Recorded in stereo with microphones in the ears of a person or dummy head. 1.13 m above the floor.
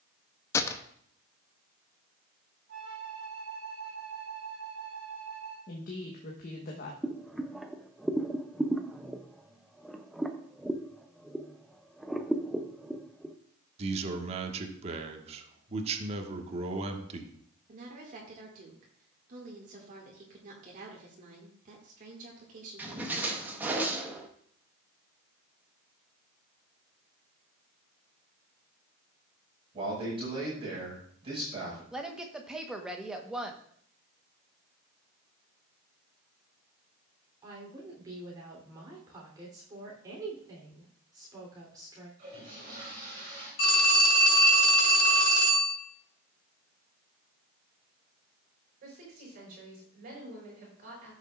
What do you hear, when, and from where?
0.5 s a gunshot: 15° left (ahead or behind), 0.7 m
2.7 s a flute: 70° right (ahead or behind), 3.5 m
5.7 s a woman speaking: 45° left (ahead or behind), 1.1 m
7.0 s boiling: centre (ahead or behind), 0.5 m
13.8 s a man speaking: 40° right (ahead or behind), 1.4 m
17.7 s a woman speaking: 50° right (ahead or behind), 1.7 m
22.8 s a splash: 10° right (ahead or behind), 1.3 m
29.7 s a man speaking: 35° right (ahead or behind), 5.5 m
31.9 s a woman speaking: 5° right (ahead or behind), 1.1 m
37.4 s a woman speaking: 25° right (ahead or behind), 3 m
42.2 s a toilet flushing: 45° right (ahead or behind), 5.5 m
43.6 s a phone ringing: 65° left (ahead or behind), 4.5 m
48.8 s a woman speaking: 50° right (ahead or behind), 4.5 m